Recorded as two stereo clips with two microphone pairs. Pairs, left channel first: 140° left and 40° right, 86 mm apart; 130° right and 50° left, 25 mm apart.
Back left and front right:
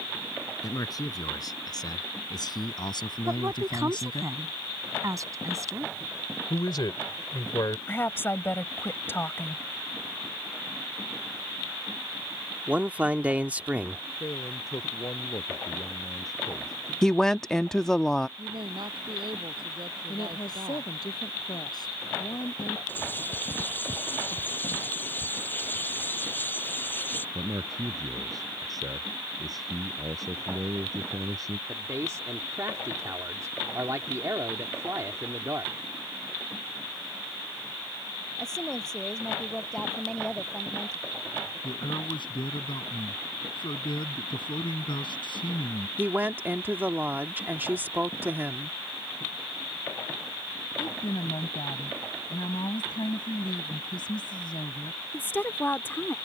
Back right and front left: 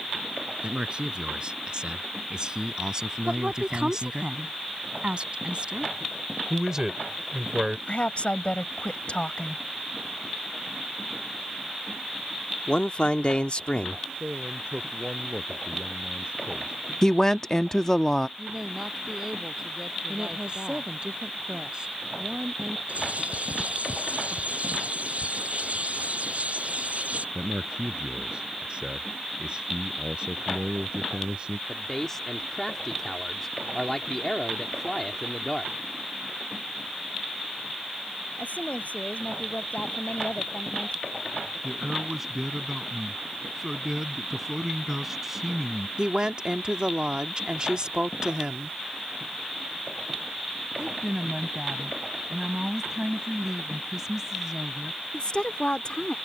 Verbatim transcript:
That marquis of yours, I said. Is he also familiar with your family secret? Him? Asked Esther. Who is it? Inquired. Perhaps I'd better quit talking. One fine day in spring, Phelan took one look at the young man's face. He went into the lot. You may not be able to get your and it has back. Seven different crests. One and... That marquis of yours, I said. Is he also familiar with your family secret? The base and crafty cowards are like the arrow that flieth in the dark. A similar series might be worked out for many other fundamentals. The air was dead about me, so dead that the floating dust seeming. He went into the lodge, and she spoke to him. I've been a month at it, and I'm always kind of relieved when Christmas is over. Instead of wild time,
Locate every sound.
0.6 s a man speaking: 95° left; by 4.3 s 120° left
3.3 s a woman speaking: 5° left
6.5 s a man speaking: 110° left
7.9 s a woman speaking: 160° right
12.7 s a man speaking: 110° right
14.2 s a man speaking: 95° left
17.0 s a woman speaking: 150° right
18.4 s a woman speaking: 25° right
20.1 s a woman speaking: 100° left
22.9 s a bird: 70° left
27.4 s a man speaking: straight ahead
31.7 s a man speaking: 70° right
38.4 s a woman speaking: 140° right
41.6 s a man speaking: 125° left
46.0 s a woman speaking: 15° left
50.8 s a woman speaking: 115° left
55.1 s a woman speaking: 160° right